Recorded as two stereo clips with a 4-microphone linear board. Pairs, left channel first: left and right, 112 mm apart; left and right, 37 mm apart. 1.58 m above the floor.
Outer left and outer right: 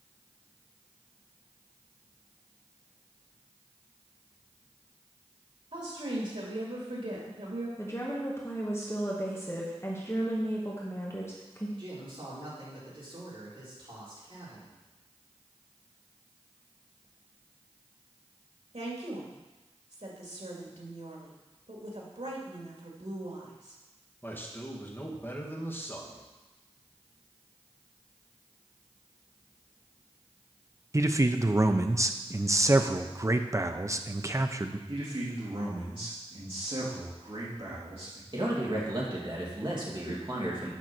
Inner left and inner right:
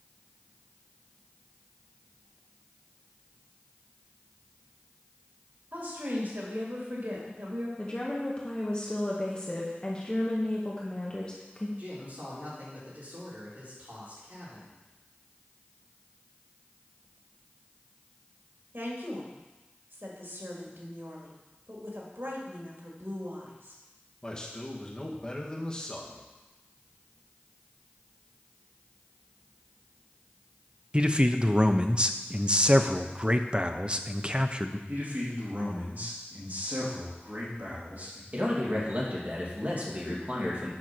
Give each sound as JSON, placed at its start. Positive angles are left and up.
{"t": 5.7, "sound": "a woman speaking", "side_deg": -75, "distance_m": 2.0}
{"t": 7.8, "sound": "a woman speaking", "side_deg": 25, "distance_m": 1.2}
{"t": 11.8, "sound": "a man speaking", "side_deg": -50, "distance_m": 4.5}
{"t": 18.7, "sound": "a woman speaking", "side_deg": -80, "distance_m": 2.5}
{"t": 24.2, "sound": "a man speaking", "side_deg": 20, "distance_m": 1.6}
{"t": 30.9, "sound": "a man speaking", "side_deg": -25, "distance_m": 0.7}
{"t": 34.9, "sound": "a man speaking", "side_deg": -55, "distance_m": 3.0}
{"t": 38.3, "sound": "a man speaking", "side_deg": -45, "distance_m": 2.5}